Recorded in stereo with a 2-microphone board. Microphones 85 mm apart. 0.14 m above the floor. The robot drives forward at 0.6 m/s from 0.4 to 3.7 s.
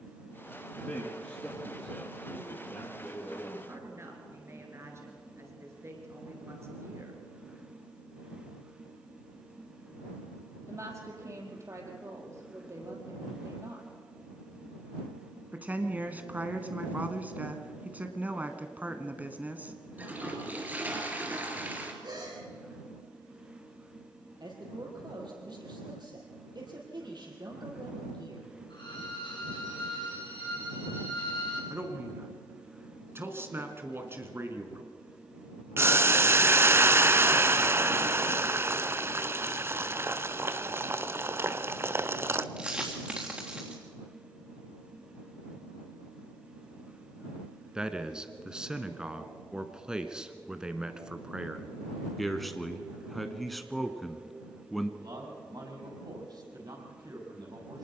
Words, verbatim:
The thing that stuck to yourself is that you have to get away on hard enough, we may imagine, as it is baked only once a year. The master came to try the girls. Would they love him or not? For ten years prior to my father's death, he took no active part in the business. As the door closed, Mister Slick said, "It's a pity she don't go every year." I don't mean that. Tell Snap to watch his radio room. That is, the synagogue or place where they met for prayer. Scarcely had he spoken when love, money, of course, could not procure from them a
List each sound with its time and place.
0.8 s a man speaking: 25° left (ahead or behind), 2.5 m; by 3.6 s 15° left (ahead or behind), 4 m
3.7 s a woman speaking: 35° right (ahead or behind), 2.5 m
10.7 s a woman speaking: 40° right (ahead or behind), 4.5 m
15.5 s a woman speaking: 20° right (ahead or behind), 1.2 m
20.0 s a toilet flushing: 20° right (ahead or behind), 3 m
22.0 s a gasp: 60° right (ahead or behind), 7.5 m
24.4 s a man speaking: 60° right (ahead or behind), 5 m
28.7 s a violin: 65° left (ahead or behind), 7 m
31.7 s a man speaking: 30° right (ahead or behind), 1.9 m
35.8 s boiling: 30° right (ahead or behind), 0.6 m
42.6 s a dropped coin: 15° right (ahead or behind), 3.5 m
47.8 s a man speaking: 10° right (ahead or behind), 1.2 m
52.2 s a man speaking: centre (ahead or behind), 1.1 m
55.0 s a man speaking: 55° right (ahead or behind), 6 m